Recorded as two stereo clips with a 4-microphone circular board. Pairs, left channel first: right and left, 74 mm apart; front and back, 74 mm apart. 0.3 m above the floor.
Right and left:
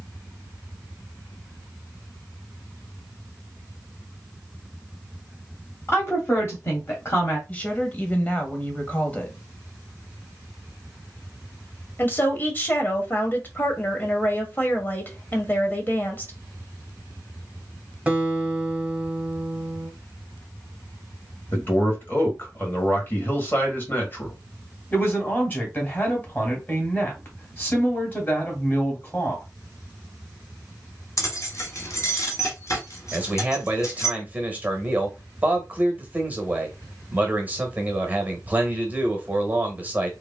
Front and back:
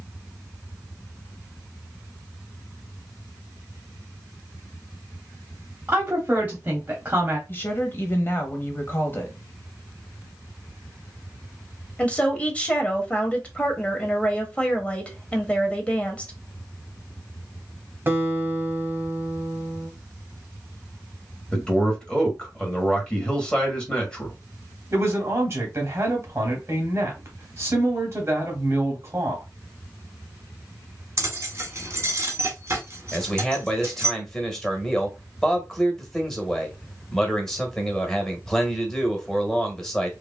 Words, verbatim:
I prefer to think that Combat. He shuddered even now when he recalled it. And so each shadow found its partner in a ray of firelight, and there they danced. The dwarfed oak on the rocky hillside is natural. It was an object that had upon it a nap, similar to that of milled cloth. As we had by this time finished our meal, Bob cleared the things away, muttering something about having plenty to do before long beside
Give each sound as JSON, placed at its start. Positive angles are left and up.
{"t": 5.9, "sound": "a woman speaking", "azimuth_deg": -125, "distance_m": 1.3}
{"t": 7.5, "sound": "a woman speaking", "azimuth_deg": -35, "distance_m": 1.2}
{"t": 12.0, "sound": "a woman speaking", "azimuth_deg": -55, "distance_m": 1.0}
{"t": 18.1, "sound": "a guitar", "azimuth_deg": 150, "distance_m": 0.9}
{"t": 21.5, "sound": "a man speaking", "azimuth_deg": -65, "distance_m": 1.4}
{"t": 24.9, "sound": "a man speaking", "azimuth_deg": -145, "distance_m": 1.9}
{"t": 31.2, "sound": "keys jangling", "azimuth_deg": -130, "distance_m": 1.6}
{"t": 33.1, "sound": "a man speaking", "azimuth_deg": 70, "distance_m": 1.2}